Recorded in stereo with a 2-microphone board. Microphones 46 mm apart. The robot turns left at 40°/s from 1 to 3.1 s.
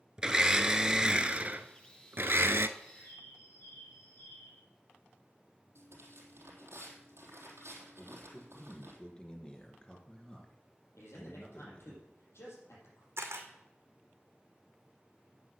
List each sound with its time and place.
0.2 s a blender: 20° right, 0.7 m; by 2.7 s 85° right, 0.7 m
2.8 s a bird: 50° left (ahead or behind), 3 m; by 4.6 s 65° left (ahead or behind), 3 m
5.8 s tearing paper: 65° right (ahead or behind), 3.5 m
8.0 s a man speaking: 20° left (ahead or behind), 2 m
11.0 s a man speaking: 75° left (ahead or behind), 6.5 m
13.2 s a camera shutter: 75° right (ahead or behind), 2 m